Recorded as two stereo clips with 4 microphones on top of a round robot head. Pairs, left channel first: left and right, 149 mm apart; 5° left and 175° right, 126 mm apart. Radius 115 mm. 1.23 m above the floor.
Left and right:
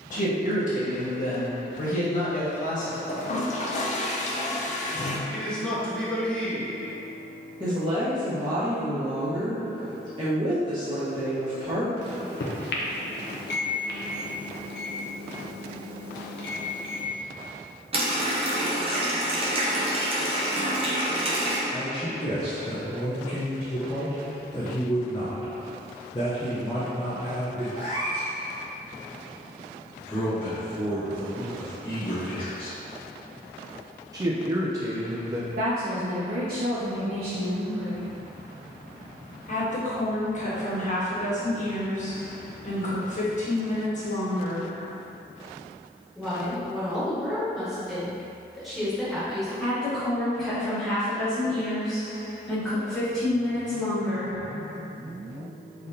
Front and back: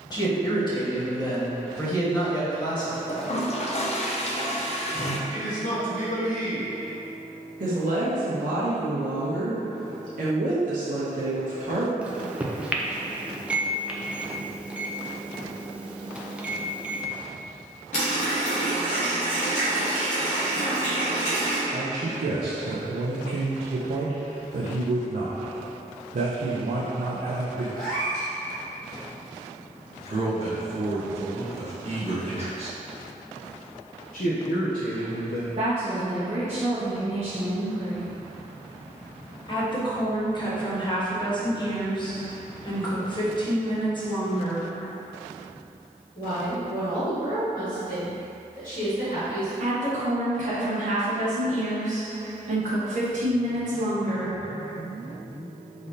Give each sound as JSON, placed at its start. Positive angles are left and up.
{"t": 0.1, "sound": "a man speaking", "azimuth_deg": 60, "distance_m": 1.5}
{"t": 3.1, "sound": "a toilet flushing", "azimuth_deg": 45, "distance_m": 0.6}
{"t": 5.3, "sound": "a man speaking", "azimuth_deg": 5, "distance_m": 1.4}
{"t": 7.6, "sound": "a woman speaking", "azimuth_deg": -155, "distance_m": 1.3}
{"t": 12.0, "sound": "a microwave", "azimuth_deg": 105, "distance_m": 0.5}
{"t": 17.9, "sound": "a running tap", "azimuth_deg": -40, "distance_m": 0.9}
{"t": 21.7, "sound": "a man speaking", "azimuth_deg": 160, "distance_m": 0.6}
{"t": 27.8, "sound": "a cat meowing", "azimuth_deg": 80, "distance_m": 0.8}
{"t": 30.0, "sound": "a man speaking", "azimuth_deg": 155, "distance_m": 1.3}
{"t": 34.1, "sound": "a man speaking", "azimuth_deg": -20, "distance_m": 0.5}
{"t": 35.5, "sound": "a woman speaking", "azimuth_deg": -120, "distance_m": 1.0}
{"t": 39.5, "sound": "a woman speaking", "azimuth_deg": 55, "distance_m": 1.3}
{"t": 46.1, "sound": "a woman speaking", "azimuth_deg": 0, "distance_m": 2.0}
{"t": 49.6, "sound": "a woman speaking", "azimuth_deg": 175, "distance_m": 1.0}